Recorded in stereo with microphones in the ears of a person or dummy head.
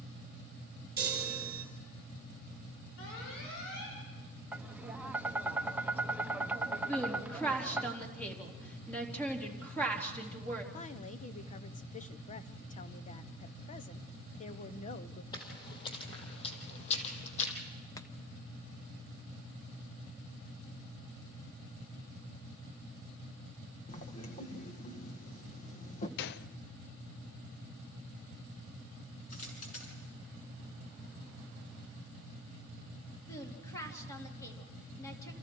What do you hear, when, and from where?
1.0 s a chime: 15° right (ahead or behind), 5.5 m
3.0 s an alarm: 70° left (ahead or behind), 6 m
4.5 s tapping: 10° right (ahead or behind), 1.0 m
6.9 s a woman speaking: 10° left (ahead or behind), 3.5 m
10.7 s a woman speaking: 40° left (ahead or behind), 1.0 m
15.3 s footsteps: 30° left (ahead or behind), 3.5 m; by 17.6 s 45° left (ahead or behind), 3.5 m
18.0 s chopping: 25° left (ahead or behind), 1.1 m
23.9 s writing: 40° left (ahead or behind), 1.7 m
26.2 s a gunshot: 65° left (ahead or behind), 0.6 m
29.3 s a dropped coin: 50° left (ahead or behind), 6 m
33.3 s a woman speaking: 20° left (ahead or behind), 3.5 m